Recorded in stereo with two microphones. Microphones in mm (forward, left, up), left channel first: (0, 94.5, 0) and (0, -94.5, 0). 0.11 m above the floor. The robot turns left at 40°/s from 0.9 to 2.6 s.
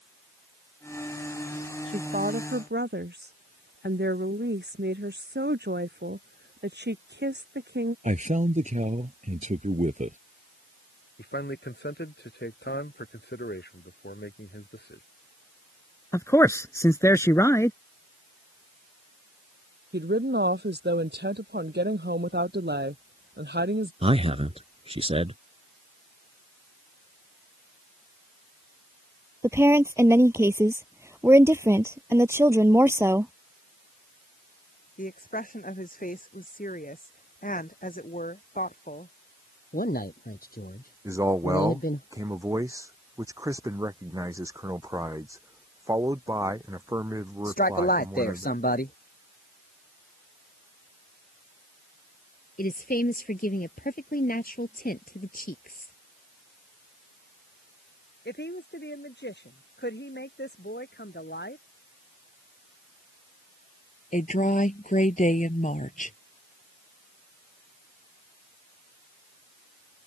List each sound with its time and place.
1.9 s a woman speaking: 35° right; by 8.0 s 65° right
8.1 s a man speaking: 40° right (ahead or behind)
11.2 s a man speaking: 65° left (ahead or behind)
16.1 s a man speaking: 15° left (ahead or behind)
19.9 s a woman speaking: 65° right (ahead or behind)
24.0 s a man speaking: 30° right (ahead or behind)
29.4 s a woman speaking: 15° right (ahead or behind)
35.0 s a woman speaking: 45° left (ahead or behind)
39.7 s a man speaking: 50° left (ahead or behind)
41.0 s a man speaking: 15° right (ahead or behind)
47.5 s a man speaking: 50° left (ahead or behind)
52.6 s a woman speaking: 50° left (ahead or behind)
58.2 s a woman speaking: 65° left (ahead or behind)
64.1 s a woman speaking: 45° left (ahead or behind)